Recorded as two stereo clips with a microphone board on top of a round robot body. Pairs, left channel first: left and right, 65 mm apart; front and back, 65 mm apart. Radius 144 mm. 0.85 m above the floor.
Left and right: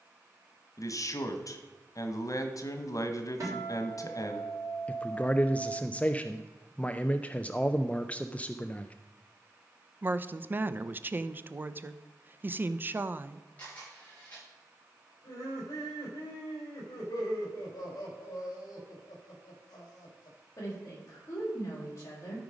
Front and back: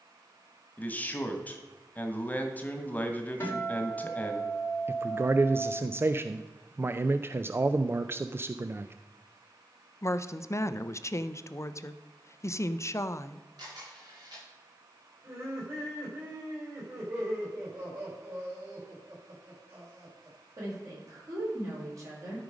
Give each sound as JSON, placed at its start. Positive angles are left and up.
{"t": 0.8, "sound": "a man speaking", "azimuth_deg": 65, "distance_m": 1.3}
{"t": 3.4, "sound": "a guitar", "azimuth_deg": -50, "distance_m": 2.5}
{"t": 4.9, "sound": "a man speaking", "azimuth_deg": 150, "distance_m": 0.5}
{"t": 10.0, "sound": "a woman speaking", "azimuth_deg": -35, "distance_m": 0.6}
{"t": 13.6, "sound": "a camera shutter", "azimuth_deg": 160, "distance_m": 5.5}
{"t": 15.2, "sound": "laughter", "azimuth_deg": 125, "distance_m": 4.5}
{"t": 20.6, "sound": "a woman speaking", "azimuth_deg": 140, "distance_m": 4.0}